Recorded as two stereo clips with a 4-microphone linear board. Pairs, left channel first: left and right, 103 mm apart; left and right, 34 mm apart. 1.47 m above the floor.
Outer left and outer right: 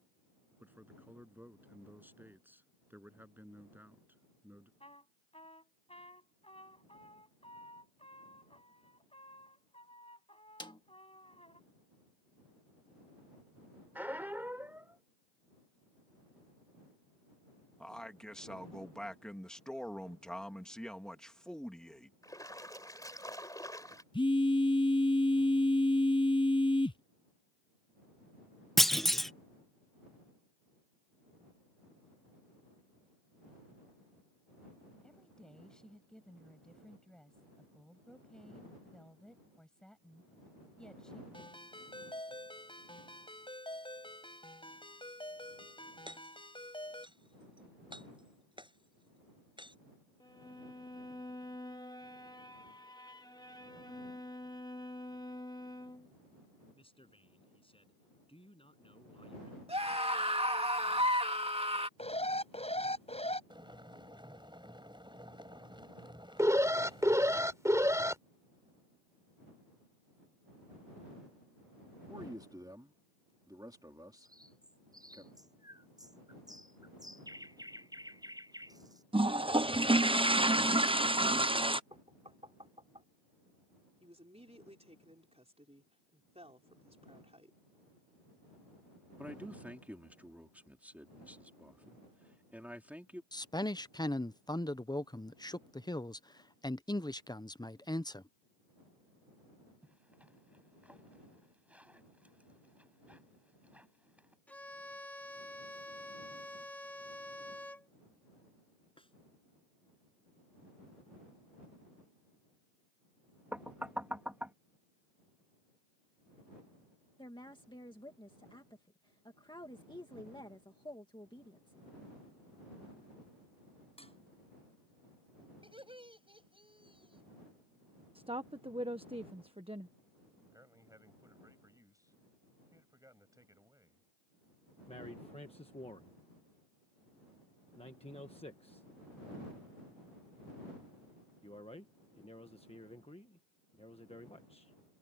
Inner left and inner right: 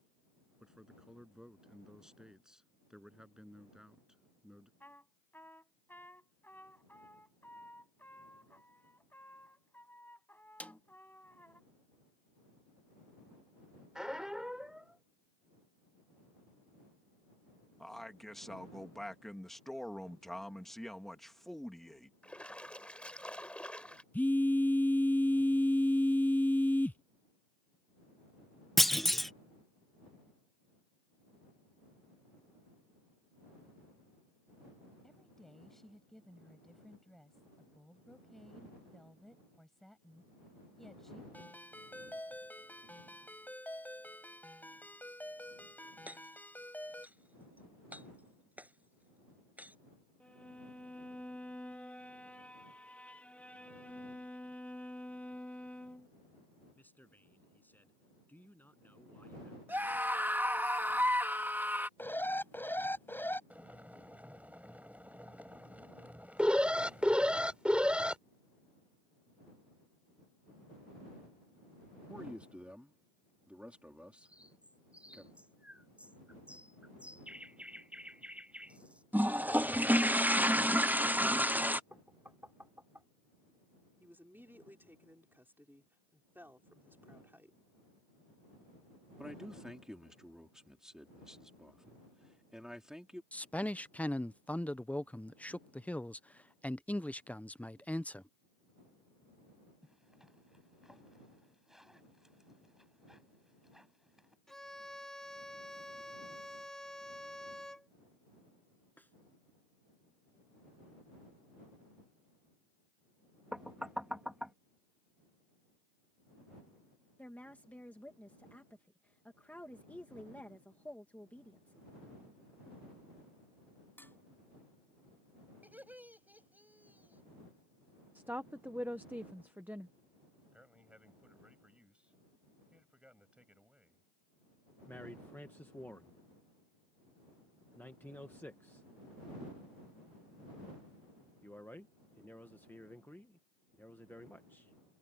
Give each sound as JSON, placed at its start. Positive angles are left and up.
{"t": 0.6, "sound": "a man speaking", "side_deg": -20}
{"t": 4.8, "sound": "a trumpet", "side_deg": 75}
{"t": 10.6, "sound": "a snare drum", "side_deg": 45}
{"t": 13.9, "sound": "a squeak", "side_deg": -20}
{"t": 17.8, "sound": "a man speaking", "side_deg": 5}
{"t": 22.2, "sound": "a splash", "side_deg": 35}
{"t": 24.1, "sound": "a phone buzzing", "side_deg": 50}
{"t": 28.8, "sound": "a clunk", "side_deg": 5}
{"t": 35.0, "sound": "a woman speaking", "side_deg": 10}
{"t": 41.3, "sound": "a ringtone", "side_deg": 55}
{"t": 46.1, "sound": "hammering", "side_deg": -50}
{"t": 50.2, "sound": "a violin", "side_deg": 40}
{"t": 56.8, "sound": "a man speaking", "side_deg": 60}
{"t": 59.7, "sound": "a scream", "side_deg": -70}
{"t": 62.0, "sound": "an alarm", "side_deg": 85}
{"t": 63.5, "sound": "boiling", "side_deg": -50}
{"t": 66.4, "sound": "an alarm", "side_deg": -30}
{"t": 72.1, "sound": "a man speaking", "side_deg": -40}
{"t": 74.2, "sound": "a bird", "side_deg": -40}
{"t": 79.1, "sound": "a toilet flushing", "side_deg": -60}
{"t": 81.9, "sound": "knocking", "side_deg": -80}
{"t": 84.0, "sound": "a woman speaking", "side_deg": -80}
{"t": 89.2, "sound": "a man speaking", "side_deg": -15}
{"t": 93.3, "sound": "a man speaking", "side_deg": 40}
{"t": 99.8, "sound": "a zipper", "side_deg": -10}
{"t": 104.5, "sound": "a violin", "side_deg": 15}
{"t": 109.0, "sound": "a snare drum", "side_deg": 55}
{"t": 113.5, "sound": "knocking", "side_deg": -15}
{"t": 117.2, "sound": "a woman speaking", "side_deg": 50}
{"t": 124.0, "sound": "dishes clattering", "side_deg": 75}
{"t": 125.6, "sound": "laughter", "side_deg": -55}
{"t": 128.2, "sound": "a woman speaking", "side_deg": -65}
{"t": 130.5, "sound": "a man speaking", "side_deg": -35}
{"t": 134.9, "sound": "a man speaking", "side_deg": 75}
{"t": 141.4, "sound": "a man speaking", "side_deg": 75}